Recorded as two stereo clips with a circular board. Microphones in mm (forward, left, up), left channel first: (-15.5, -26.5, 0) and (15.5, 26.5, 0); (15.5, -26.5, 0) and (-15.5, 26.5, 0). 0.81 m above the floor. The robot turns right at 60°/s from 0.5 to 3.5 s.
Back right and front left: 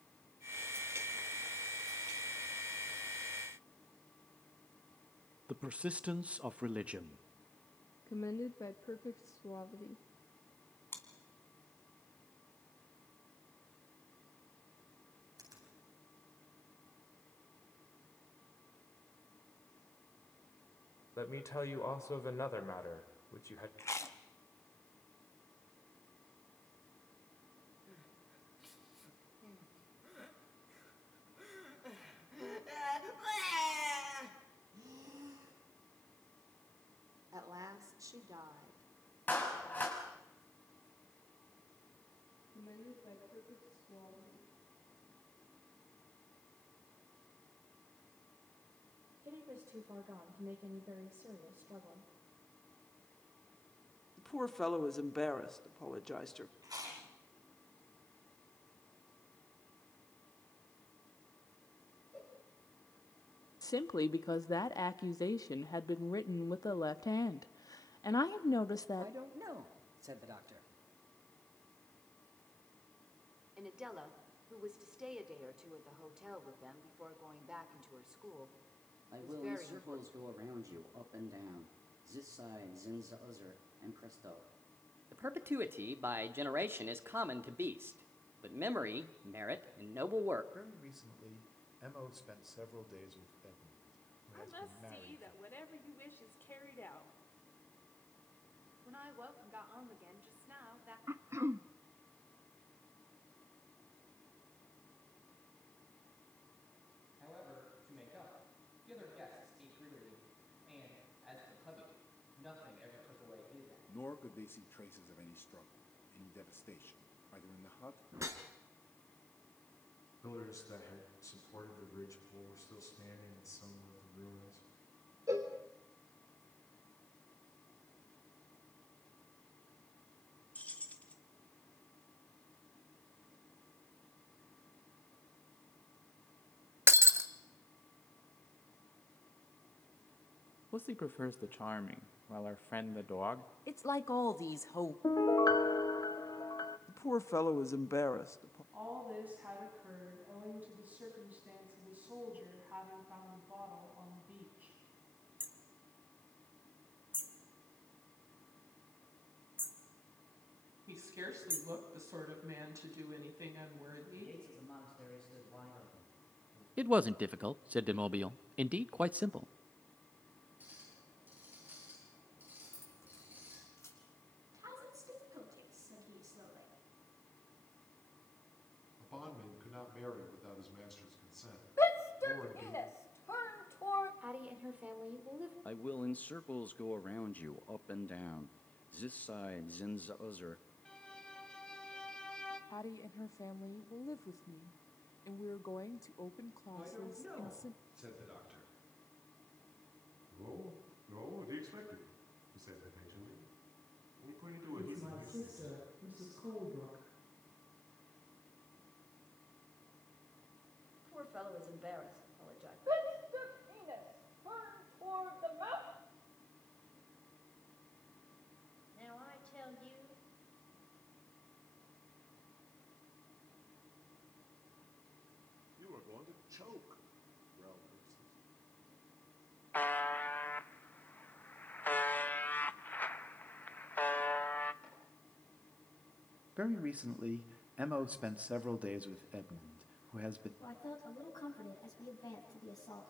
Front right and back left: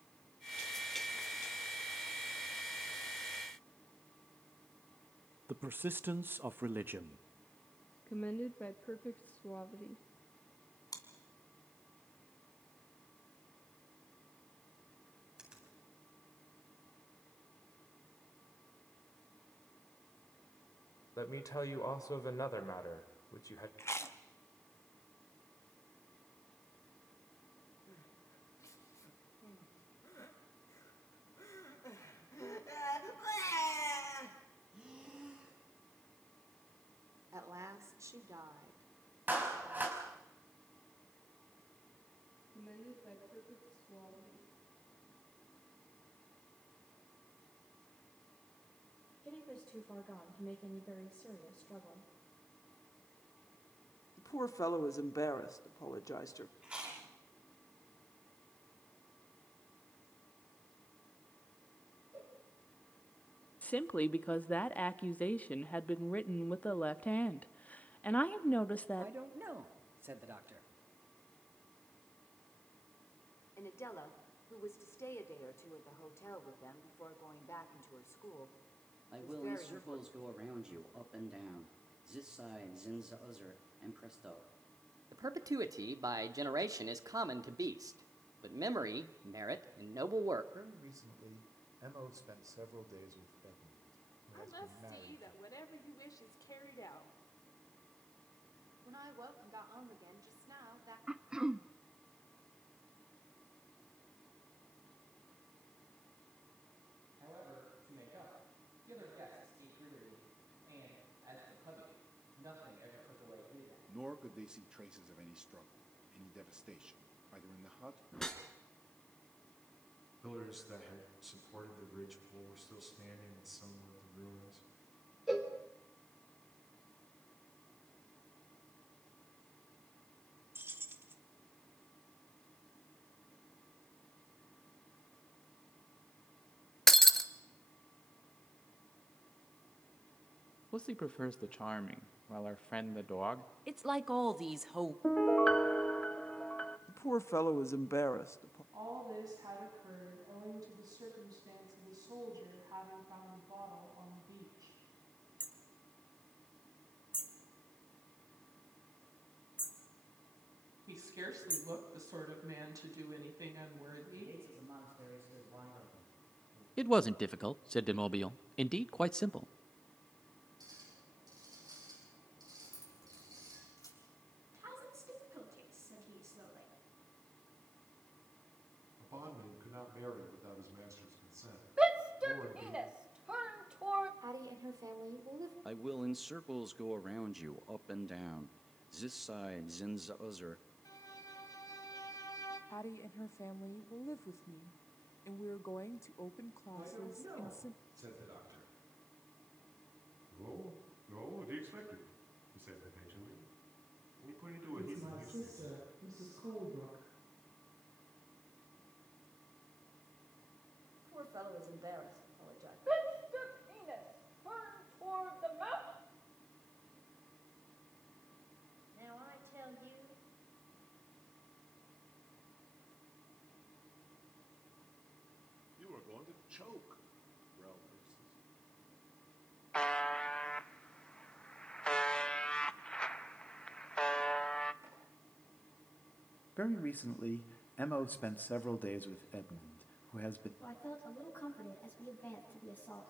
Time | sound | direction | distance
5.5 | a man speaking | 115° left | 0.8 m
8.1 | a woman speaking | 120° right | 0.8 m
10.9 | chewing | 65° right | 2 m
15.4 | a finger snap | 45° left | 9 m
21.2 | a man speaking | 80° right | 2.5 m
23.8 | chewing | 90° right | 1.2 m
27.9 | crying | 30° right | 3 m
34.7 | breathing | 45° left | 4.5 m
37.3 | a woman speaking | 85° left | 2.5 m
39.3 | a clap | straight behind | 5.5 m
42.5 | a woman speaking | 140° right | 5 m
49.2 | a woman speaking | 25° left | 3.5 m
54.2 | a woman speaking | 35° right | 1.5 m
56.6 | chewing | 50° left | 9.5 m
62.1 | a cowbell | 165° left | 8.5 m
63.6 | a woman speaking | 125° right | 1.0 m
69.0 | a man speaking | 70° left | 2.0 m
73.6 | a woman speaking | 20° right | 3 m
79.1 | a man speaking | 40° left | 2 m
85.1 | a man speaking | 110° left | 1.4 m
90.5 | a man speaking | 145° left | 2.5 m
94.3 | a woman speaking | 65° right | 3 m
98.8 | a woman speaking | 120° left | 3 m
101.1 | throat clearing | 45° left | 0.7 m
107.2 | a man speaking | 145° left | 6.5 m
113.9 | a man speaking | 165° right | 1.8 m
118.1 | a whoosh | 20° left | 3 m
120.2 | a man speaking | 155° right | 9 m
125.3 | a cowbell | 35° left | 3 m
130.6 | keys jangling | 175° left | 1.4 m
136.9 | breaking glass | 25° left | 1.1 m
140.7 | a man speaking | 115° right | 1.0 m
143.7 | a woman speaking | 155° right | 1.0 m
145.0 | a piano | 135° right | 0.9 m
146.9 | a woman speaking | 90° right | 0.9 m
148.7 | a woman speaking | 125° left | 5.5 m
155.4 | hammering | straight ahead | 1.8 m
160.9 | a woman speaking | 95° left | 5.5 m
164.2 | a man speaking | 165° left | 6 m
166.8 | a man speaking | 10° left | 0.5 m
170.6 | a clink | 120° left | 9.5 m
172.6 | keys jangling | 80° right | 7 m
174.5 | a woman speaking | 85° left | 9.5 m
179.0 | a man speaking | 155° left | 6.5 m
181.8 | a shout | 165° right | 1.7 m
184.2 | a woman speaking | 125° left | 3 m
185.7 | a man speaking | 155° right | 0.9 m
190.8 | a violin | 45° right | 2.0 m
192.7 | a woman speaking | 95° right | 0.9 m
196.7 | a man speaking | 135° left | 9.5 m
200.3 | a man speaking | 65° left | 7 m
204.8 | a woman speaking | 120° left | 10 m
211.0 | a woman speaking | 135° left | 4.5 m
212.9 | a shout | 45° left | 1.8 m
218.9 | a woman speaking | 170° left | 5 m
225.8 | a man speaking | 45° left | 2.5 m
229.7 | a buzzer | 115° right | 0.7 m
234.8 | chopping | 165° left | 10 m
236.6 | a man speaking | 5° right | 1.7 m
240.6 | a woman speaking | 120° right | 7 m